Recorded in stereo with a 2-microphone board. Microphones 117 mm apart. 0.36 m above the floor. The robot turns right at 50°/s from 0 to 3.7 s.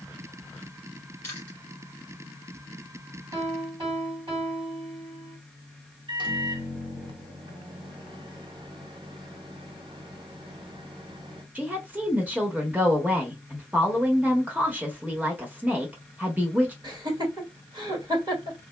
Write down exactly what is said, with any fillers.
She had seen the children go away, and following them cautiously like a snake, had bewitched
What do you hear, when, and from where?
1.2 s chewing: 25° left (ahead or behind), 2.5 m; by 1.6 s 10° left (ahead or behind), 2.5 m
3.3 s a piano: 65° right (ahead or behind), 3 m; by 5.4 s 55° right (ahead or behind), 3 m
6.1 s a microwave: 45° right (ahead or behind), 1.0 m
11.6 s a woman speaking: 15° right (ahead or behind), 0.8 m
16.8 s laughter: 40° right (ahead or behind), 1.9 m